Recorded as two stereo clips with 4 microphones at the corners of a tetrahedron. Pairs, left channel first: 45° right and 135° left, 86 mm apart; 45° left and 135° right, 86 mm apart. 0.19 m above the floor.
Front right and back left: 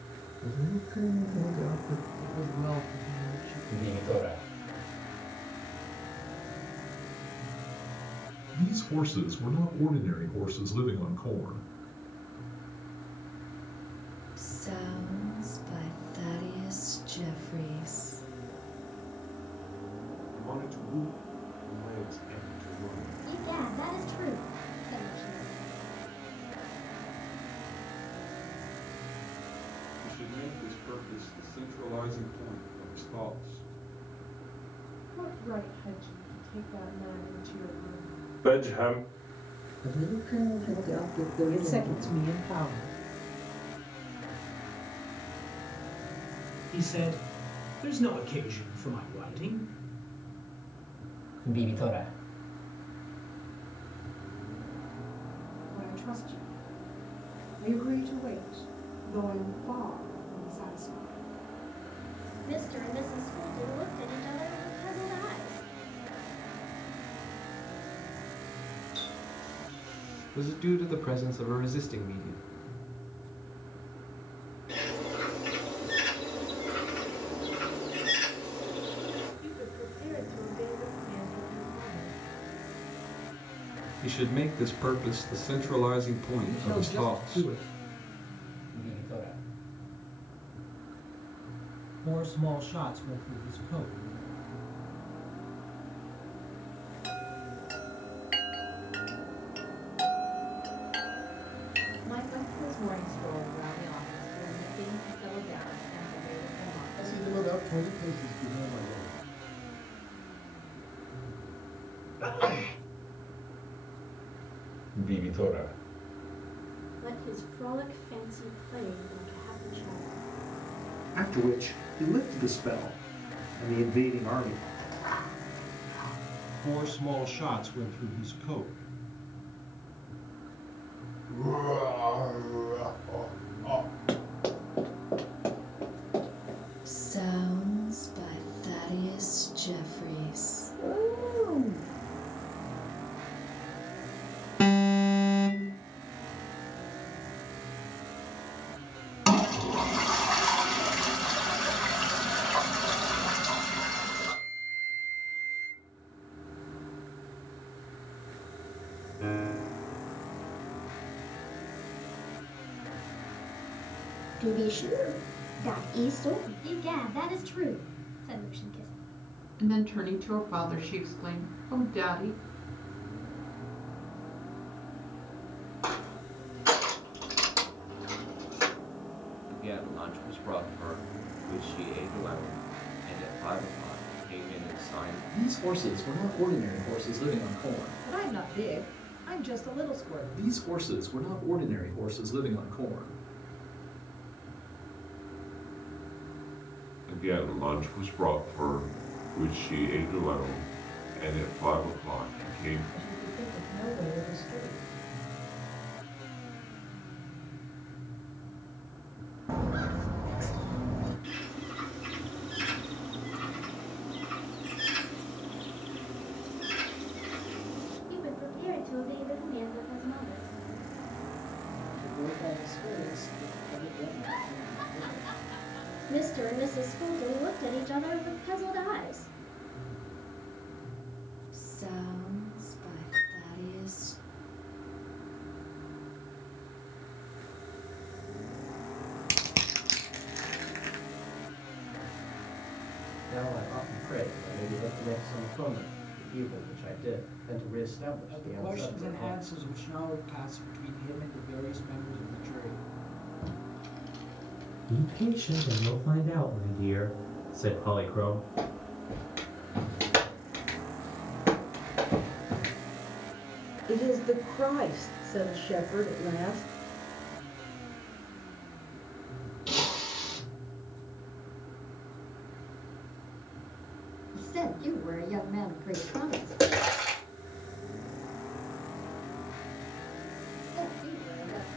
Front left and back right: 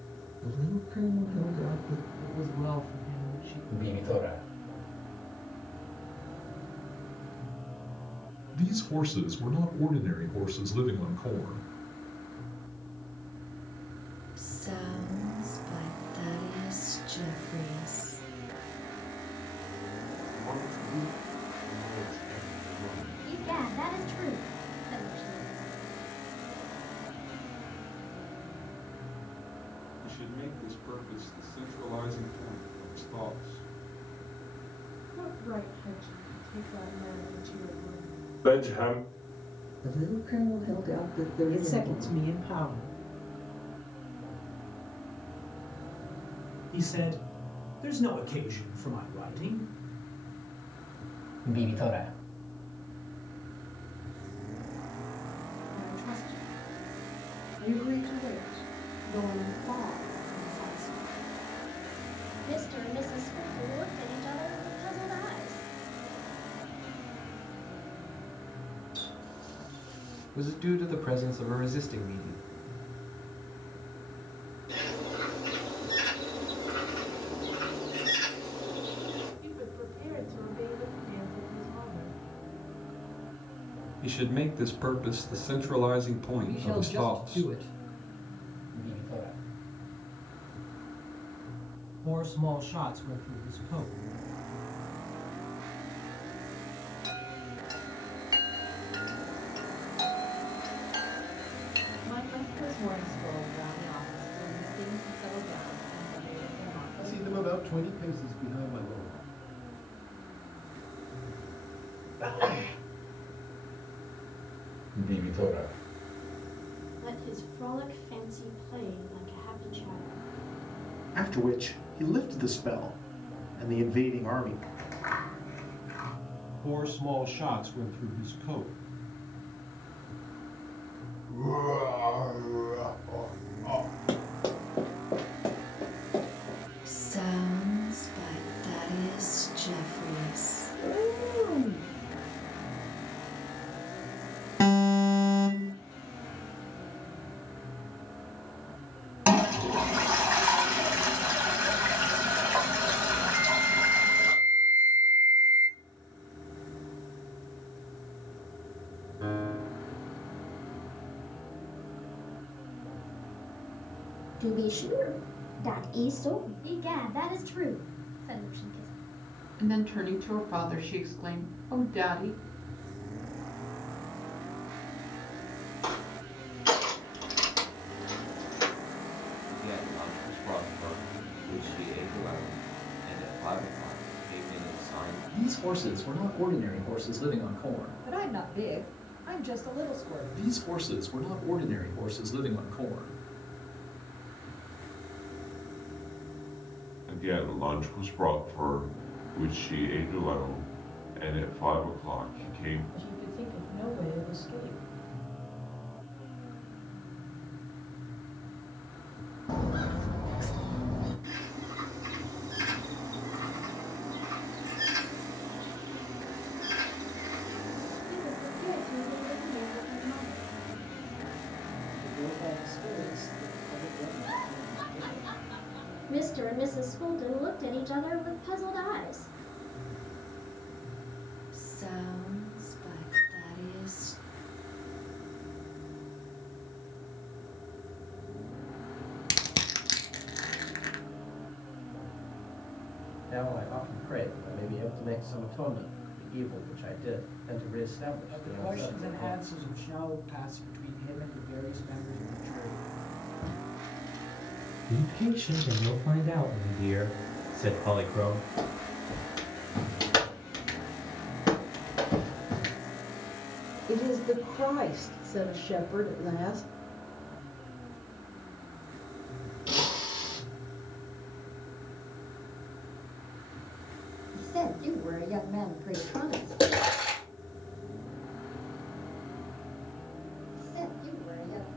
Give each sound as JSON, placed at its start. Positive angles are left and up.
{"t": 0.4, "sound": "a woman speaking", "azimuth_deg": 155, "distance_m": 1.7}
{"t": 2.2, "sound": "a woman speaking", "azimuth_deg": -5, "distance_m": 1.2}
{"t": 3.7, "sound": "a man speaking", "azimuth_deg": 50, "distance_m": 1.6}
{"t": 8.5, "sound": "a man speaking", "azimuth_deg": -55, "distance_m": 1.0}
{"t": 14.4, "sound": "a woman speaking", "azimuth_deg": 145, "distance_m": 1.6}
{"t": 20.4, "sound": "a man speaking", "azimuth_deg": -175, "distance_m": 1.3}
{"t": 23.2, "sound": "a woman speaking", "azimuth_deg": -25, "distance_m": 1.7}
{"t": 30.0, "sound": "a man speaking", "azimuth_deg": 90, "distance_m": 1.9}
{"t": 35.1, "sound": "a woman speaking", "azimuth_deg": 105, "distance_m": 2.0}
{"t": 38.5, "sound": "hammering", "azimuth_deg": 90, "distance_m": 2.0}
{"t": 39.8, "sound": "a woman speaking", "azimuth_deg": 40, "distance_m": 1.7}
{"t": 41.5, "sound": "a man speaking", "azimuth_deg": 55, "distance_m": 2.5}
{"t": 46.7, "sound": "a man speaking", "azimuth_deg": 45, "distance_m": 1.9}
{"t": 51.5, "sound": "a man speaking", "azimuth_deg": 0, "distance_m": 1.1}
{"t": 55.7, "sound": "a woman speaking", "azimuth_deg": 45, "distance_m": 1.8}
{"t": 62.5, "sound": "a woman speaking", "azimuth_deg": 135, "distance_m": 1.1}
{"t": 68.9, "sound": "a running tap", "azimuth_deg": 50, "distance_m": 2.5}
{"t": 70.3, "sound": "a man speaking", "azimuth_deg": 5, "distance_m": 1.0}
{"t": 74.7, "sound": "a bird", "azimuth_deg": 60, "distance_m": 2.5}
{"t": 79.4, "sound": "a woman speaking", "azimuth_deg": -175, "distance_m": 1.5}
{"t": 84.0, "sound": "a man speaking", "azimuth_deg": -170, "distance_m": 1.0}
{"t": 86.5, "sound": "a man speaking", "azimuth_deg": -75, "distance_m": 1.3}
{"t": 88.7, "sound": "a man speaking", "azimuth_deg": 10, "distance_m": 1.3}
{"t": 92.0, "sound": "a man speaking", "azimuth_deg": 180, "distance_m": 1.7}
{"t": 97.0, "sound": "a chime", "azimuth_deg": -165, "distance_m": 1.0}
{"t": 102.0, "sound": "a woman speaking", "azimuth_deg": 15, "distance_m": 2.0}
{"t": 107.0, "sound": "a man speaking", "azimuth_deg": -20, "distance_m": 1.7}
{"t": 112.2, "sound": "a sneeze", "azimuth_deg": -105, "distance_m": 1.1}
{"t": 115.0, "sound": "a man speaking", "azimuth_deg": -160, "distance_m": 1.1}
{"t": 117.0, "sound": "a woman speaking", "azimuth_deg": 90, "distance_m": 2.5}
{"t": 121.2, "sound": "a man speaking", "azimuth_deg": 115, "distance_m": 1.1}
{"t": 124.6, "sound": "scissors", "azimuth_deg": -10, "distance_m": 0.6}
{"t": 126.6, "sound": "a man speaking", "azimuth_deg": -145, "distance_m": 1.0}
{"t": 131.3, "sound": "laughter", "azimuth_deg": 50, "distance_m": 1.5}
{"t": 134.1, "sound": "running footsteps", "azimuth_deg": 25, "distance_m": 0.9}
{"t": 136.8, "sound": "a woman speaking", "azimuth_deg": -20, "distance_m": 2.5}
{"t": 140.8, "sound": "a cat meowing", "azimuth_deg": 55, "distance_m": 0.8}
{"t": 144.6, "sound": "an alarm", "azimuth_deg": 20, "distance_m": 1.1}
{"t": 149.3, "sound": "a toilet flushing", "azimuth_deg": -140, "distance_m": 1.3}
{"t": 153.3, "sound": "a flute", "azimuth_deg": 170, "distance_m": 0.8}
{"t": 159.2, "sound": "a piano", "azimuth_deg": -170, "distance_m": 1.2}
{"t": 164.4, "sound": "a woman speaking", "azimuth_deg": 40, "distance_m": 1.2}
{"t": 166.6, "sound": "a woman speaking", "azimuth_deg": -150, "distance_m": 1.1}
{"t": 169.6, "sound": "a woman speaking", "azimuth_deg": 180, "distance_m": 1.3}
{"t": 175.8, "sound": "crushing", "azimuth_deg": 85, "distance_m": 2.0}
{"t": 179.5, "sound": "a man speaking", "azimuth_deg": -170, "distance_m": 1.1}
{"t": 185.3, "sound": "a man speaking", "azimuth_deg": 75, "distance_m": 1.9}
{"t": 188.1, "sound": "a woman speaking", "azimuth_deg": -165, "distance_m": 1.1}
{"t": 190.3, "sound": "a man speaking", "azimuth_deg": 135, "distance_m": 1.3}
{"t": 197.1, "sound": "a man speaking", "azimuth_deg": 90, "distance_m": 1.1}
{"t": 202.9, "sound": "a woman speaking", "azimuth_deg": 55, "distance_m": 3.0}
{"t": 209.5, "sound": "footsteps", "azimuth_deg": 80, "distance_m": 0.6}
{"t": 211.2, "sound": "a bird", "azimuth_deg": -160, "distance_m": 1.1}
{"t": 218.1, "sound": "a woman speaking", "azimuth_deg": 20, "distance_m": 2.5}
{"t": 221.9, "sound": "a man speaking", "azimuth_deg": -20, "distance_m": 2.0}
{"t": 224.2, "sound": "a giggle", "azimuth_deg": 30, "distance_m": 1.6}
{"t": 226.1, "sound": "a woman speaking", "azimuth_deg": 90, "distance_m": 2.5}
{"t": 231.5, "sound": "a woman speaking", "azimuth_deg": 105, "distance_m": 1.1}
{"t": 233.1, "sound": "a flute", "azimuth_deg": 100, "distance_m": 2.0}
{"t": 239.3, "sound": "crushing", "azimuth_deg": 80, "distance_m": 0.5}
{"t": 243.3, "sound": "a man speaking", "azimuth_deg": 80, "distance_m": 1.4}
{"t": 248.3, "sound": "a man speaking", "azimuth_deg": 40, "distance_m": 1.1}
{"t": 253.4, "sound": "tape being pulled", "azimuth_deg": 180, "distance_m": 1.0}
{"t": 254.9, "sound": "a man speaking", "azimuth_deg": -25, "distance_m": 1.5}
{"t": 258.6, "sound": "a clap", "azimuth_deg": 80, "distance_m": 2.0}
{"t": 263.9, "sound": "a woman speaking", "azimuth_deg": 45, "distance_m": 2.0}
{"t": 269.7, "sound": "breaking glass", "azimuth_deg": 35, "distance_m": 1.9}
{"t": 274.3, "sound": "a woman speaking", "azimuth_deg": -170, "distance_m": 1.0}
{"t": 275.9, "sound": "a pop", "azimuth_deg": 45, "distance_m": 3.0}
{"t": 280.5, "sound": "a woman speaking", "azimuth_deg": 55, "distance_m": 1.9}